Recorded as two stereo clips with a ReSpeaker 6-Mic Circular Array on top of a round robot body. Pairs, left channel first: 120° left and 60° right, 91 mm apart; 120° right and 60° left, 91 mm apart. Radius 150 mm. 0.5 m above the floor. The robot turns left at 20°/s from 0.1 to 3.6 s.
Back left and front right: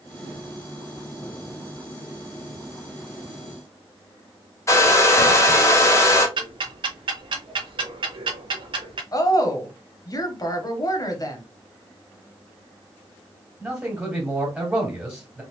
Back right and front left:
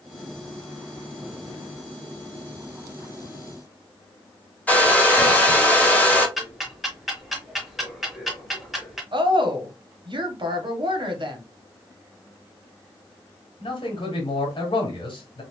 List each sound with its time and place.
4.7 s a hair dryer: 170° left, 1.3 m
6.4 s ticking: 30° right, 0.8 m
9.1 s a woman speaking: 75° left, 1.2 m
13.6 s a man speaking: 135° right, 1.7 m